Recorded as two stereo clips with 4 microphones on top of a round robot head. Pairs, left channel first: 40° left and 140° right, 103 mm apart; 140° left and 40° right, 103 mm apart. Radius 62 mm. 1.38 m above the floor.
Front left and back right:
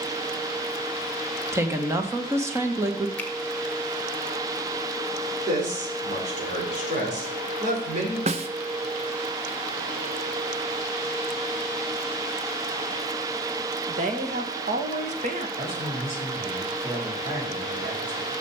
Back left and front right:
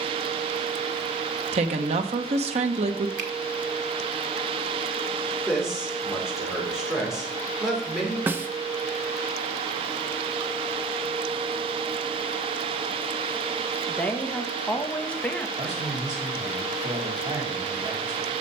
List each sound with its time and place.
1.5 s a woman speaking: 70° right, 1.3 m
3.2 s a finger snap: 35° right, 1.4 m
5.5 s a man speaking: 130° right, 4.5 m
8.3 s a snare drum: 110° right, 0.7 m
13.9 s a woman speaking: 140° right, 1.6 m
15.6 s a man speaking: 95° right, 6 m